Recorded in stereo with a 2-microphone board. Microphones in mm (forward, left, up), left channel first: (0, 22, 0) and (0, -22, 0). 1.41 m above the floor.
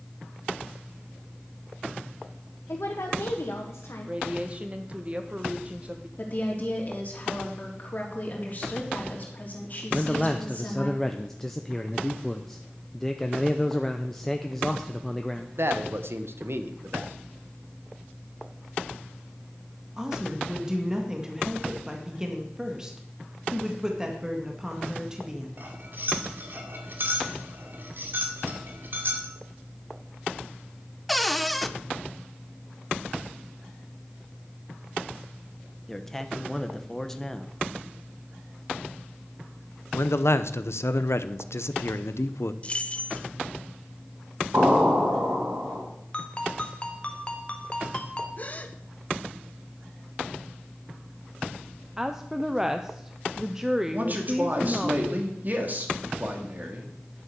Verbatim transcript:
And what about Navy all this time? Radiation into the upper regions of the... But the idea is, however, correctly understood by those present, she When the last of the southern regiments disappeared in the deep woods, Dick and many of those around him sank exhausted upon the ground. That is what seems to me the best. Osmond would do nothing to help it by beginning first. He would put that burden upon her to the end. They're attacking one of the forts now. When the last of the southern regiments disappeared in the deep woods, as for the rest, the jury... Once or twice lately, yes, replied Mary.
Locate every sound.
2.7 s a woman speaking: 80° left, 1.7 m
4.0 s a woman speaking: 30° right (ahead or behind), 1.6 m
6.2 s a woman speaking: 40° left (ahead or behind), 3.5 m
9.9 s a man speaking: 5° left (ahead or behind), 0.7 m
15.6 s a man speaking: 65° right (ahead or behind), 1.1 m
20.0 s a woman speaking: 15° right (ahead or behind), 1.9 m
25.6 s cutlery clinking: 50° right (ahead or behind), 2 m
31.1 s a cupboard door: centre (ahead or behind), 0.7 m
35.9 s a man speaking: 10° left (ahead or behind), 1.0 m
39.9 s a man speaking: 85° left, 0.7 m
42.6 s keys jangling: 30° left (ahead or behind), 0.6 m
44.5 s an explosion: 75° right (ahead or behind), 7 m
46.1 s a ringtone: 25° left (ahead or behind), 1.6 m
48.4 s a gasp: 35° left (ahead or behind), 1.0 m
52.0 s a woman speaking: 10° right (ahead or behind), 0.6 m
53.9 s a man speaking: 40° right (ahead or behind), 2.5 m